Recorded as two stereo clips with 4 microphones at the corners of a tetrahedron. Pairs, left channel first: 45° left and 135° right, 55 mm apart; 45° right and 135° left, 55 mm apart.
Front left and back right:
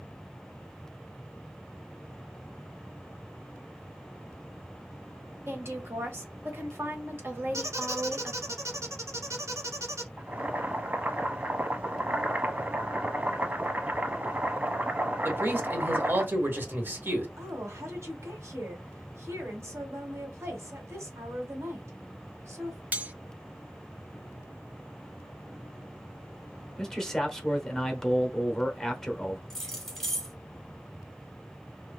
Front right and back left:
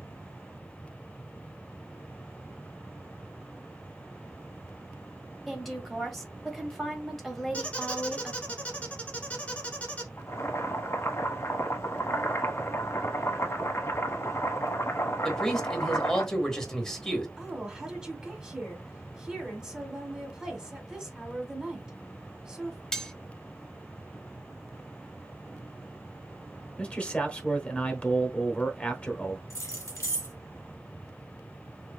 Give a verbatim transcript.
In due course, the confinement of Lady Aoi of... The priest and his altar were just an excuse. Oh, how did you get here? Here in so lonely a place at this hour of the night. So... Mister Sapsworth and I bowled over after all.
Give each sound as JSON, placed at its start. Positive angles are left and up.
{"t": 5.5, "sound": "a woman speaking", "azimuth_deg": -130, "distance_m": 1.8}
{"t": 7.5, "sound": "a squeak", "azimuth_deg": -110, "distance_m": 1.1}
{"t": 10.2, "sound": "boiling", "azimuth_deg": -75, "distance_m": 0.9}
{"t": 15.2, "sound": "a man speaking", "azimuth_deg": -115, "distance_m": 1.3}
{"t": 17.4, "sound": "a woman speaking", "azimuth_deg": -150, "distance_m": 1.8}
{"t": 22.9, "sound": "cutlery clinking", "azimuth_deg": -110, "distance_m": 0.5}
{"t": 26.8, "sound": "a man speaking", "azimuth_deg": -25, "distance_m": 1.0}
{"t": 29.5, "sound": "keys jangling", "azimuth_deg": -40, "distance_m": 1.5}